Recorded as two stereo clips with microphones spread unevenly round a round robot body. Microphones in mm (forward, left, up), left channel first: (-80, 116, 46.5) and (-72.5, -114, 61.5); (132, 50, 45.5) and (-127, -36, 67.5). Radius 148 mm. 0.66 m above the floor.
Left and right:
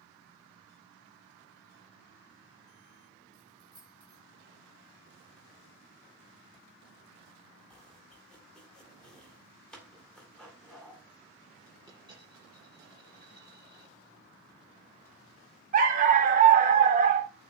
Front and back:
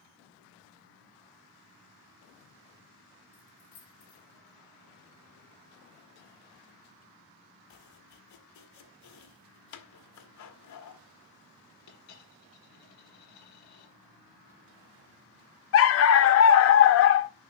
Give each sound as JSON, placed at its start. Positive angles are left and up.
{"t": 3.3, "sound": "keys jangling", "azimuth_deg": -10, "distance_m": 5.5}
{"t": 7.7, "sound": "chopping", "azimuth_deg": 5, "distance_m": 1.7}
{"t": 11.9, "sound": "a dropped coin", "azimuth_deg": -10, "distance_m": 7.0}
{"t": 15.7, "sound": "a dog barking", "azimuth_deg": -25, "distance_m": 0.7}